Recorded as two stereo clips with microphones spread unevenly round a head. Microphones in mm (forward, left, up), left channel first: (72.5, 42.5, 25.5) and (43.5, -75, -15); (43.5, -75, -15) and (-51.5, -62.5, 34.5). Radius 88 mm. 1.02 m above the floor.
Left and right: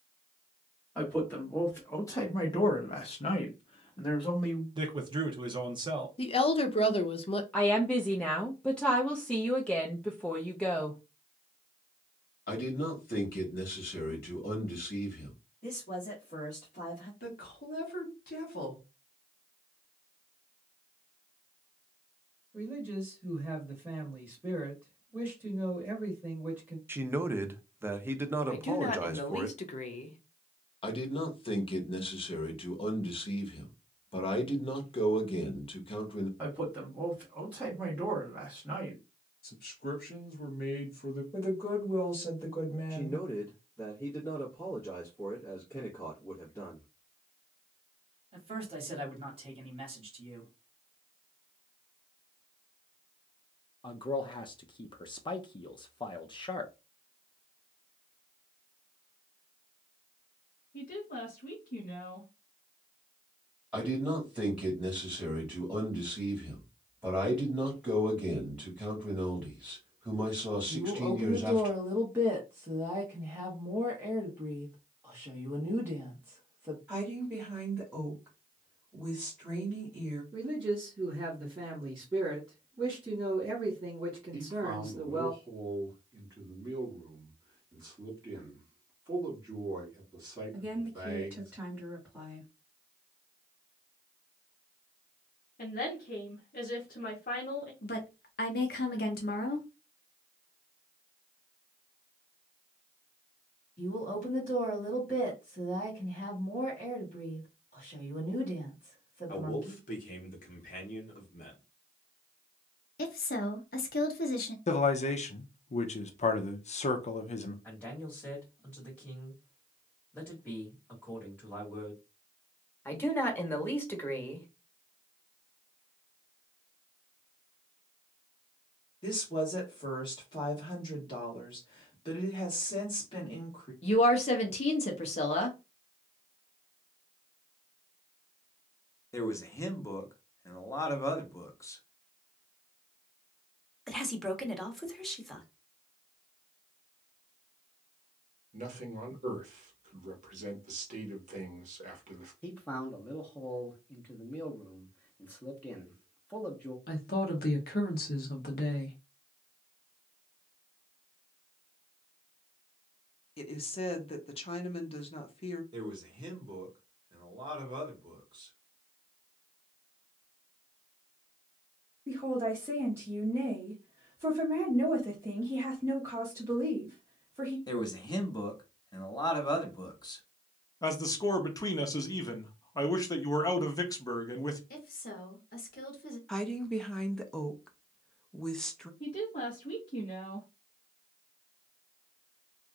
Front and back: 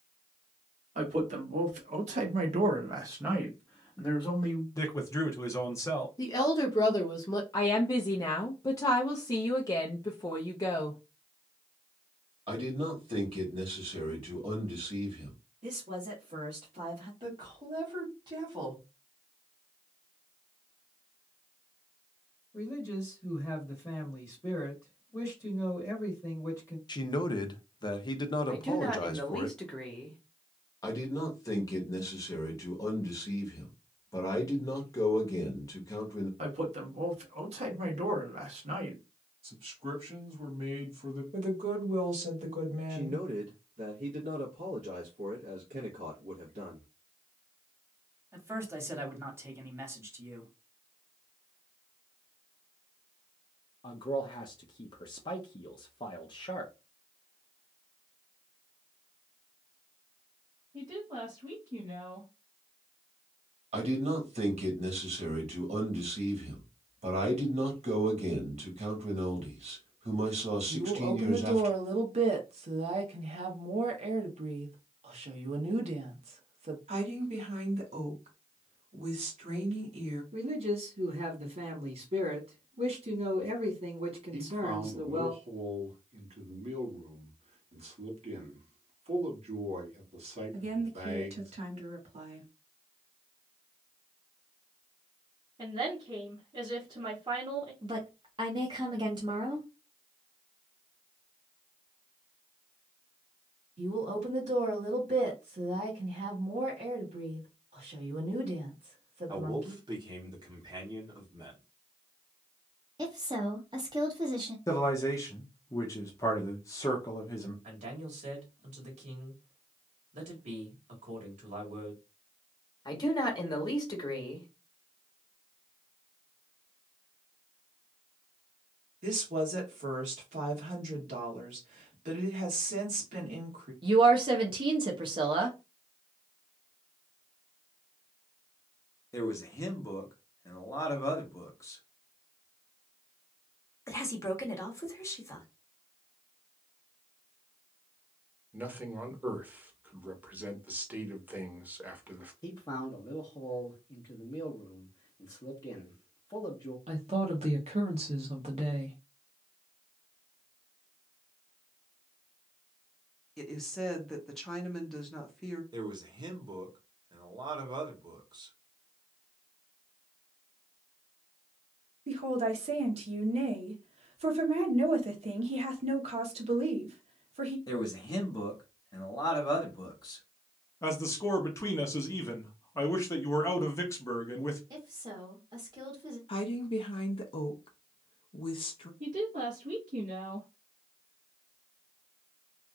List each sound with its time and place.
0.9 s a man speaking: 165° left, 1.5 m; by 4.7 s 10° left, 1.2 m
4.8 s a man speaking: 60° right, 0.7 m
6.2 s a woman speaking: 25° left, 0.7 m
7.5 s a woman speaking: 15° right, 0.5 m
12.5 s a man speaking: 105° left, 1.3 m
15.6 s a woman speaking: 130° left, 1.1 m
17.2 s a woman speaking: 100° left, 1.4 m
22.5 s a man speaking: 40° right, 1.1 m
26.9 s a man speaking: 35° right, 0.6 m
28.5 s a man speaking: 50° left, 0.7 m
30.8 s a man speaking: 25° left, 0.8 m
36.4 s a man speaking: straight behind, 1.3 m
39.4 s a man speaking: 110° left, 1.6 m
41.3 s a woman speaking: 160° left, 1.4 m
42.9 s a man speaking: 160° left, 1.0 m
48.3 s a man speaking: 110° right, 1.4 m
53.8 s a man speaking: 15° left, 0.5 m
60.7 s a woman speaking: 95° left, 1.1 m
63.7 s a man speaking: straight behind, 1.7 m
70.7 s a woman speaking: straight behind, 1.0 m
76.9 s a woman speaking: straight behind, 1.6 m
80.3 s a man speaking: 170° right, 1.6 m
84.3 s a man speaking: 170° right, 1.6 m
90.5 s a woman speaking: straight behind, 1.8 m
95.6 s a woman speaking: 100° left, 0.9 m
97.8 s a woman speaking: 105° left, 0.6 m
103.8 s a woman speaking: 125° left, 1.5 m
109.3 s a man speaking: 100° left, 1.0 m
113.0 s a woman speaking: 105° left, 0.6 m
114.7 s a man speaking: 40° left, 0.6 m
117.6 s a man speaking: 165° left, 1.5 m
122.8 s a man speaking: 5° right, 1.1 m
129.0 s a woman speaking: 145° left, 1.2 m
133.8 s a woman speaking: 115° left, 0.6 m
139.1 s a man speaking: straight ahead, 0.8 m
143.9 s a woman speaking: 25° right, 1.0 m
148.5 s a man speaking: 105° right, 1.1 m
152.4 s a man speaking: 10° right, 0.8 m
156.9 s a woman speaking: 115° left, 0.7 m
163.4 s a woman speaking: 35° left, 0.7 m
165.7 s a man speaking: 130° right, 1.1 m
172.1 s a woman speaking: 170° right, 1.1 m
177.7 s a man speaking: 15° left, 1.1 m
180.8 s a man speaking: 5° left, 0.7 m
184.7 s a woman speaking: 100° left, 1.0 m
186.3 s a woman speaking: 15° right, 0.6 m
189.0 s a woman speaking: 145° left, 1.0 m